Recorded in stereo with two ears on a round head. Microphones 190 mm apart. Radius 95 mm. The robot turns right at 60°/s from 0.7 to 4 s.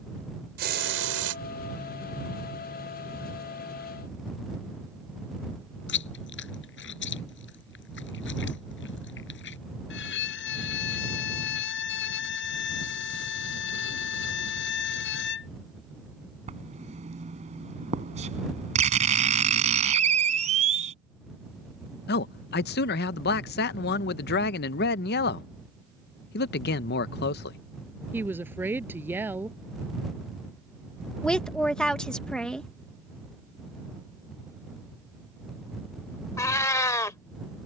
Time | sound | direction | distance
0.6 | a hiss | 130° right | ?
5.9 | chewing | 60° left (ahead or behind) | ?
9.9 | a violin | 55° left (ahead or behind) | ?
16.5 | writing | 35° right (ahead or behind) | ?
22.1 | a man speaking | 50° left (ahead or behind) | ?
28.1 | a woman speaking | 10° right (ahead or behind) | ?
31.2 | a woman speaking | 5° left (ahead or behind) | ?
36.4 | a cat meowing | 15° left (ahead or behind) | ?